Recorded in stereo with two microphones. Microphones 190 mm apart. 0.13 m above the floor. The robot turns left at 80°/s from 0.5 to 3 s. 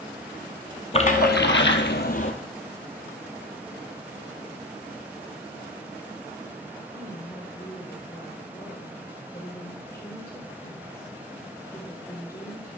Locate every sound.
0.9 s a splash: 145° left, 1.0 m; by 2.3 s 35° left, 1.0 m
6.9 s a woman speaking: 15° left (ahead or behind), 4 m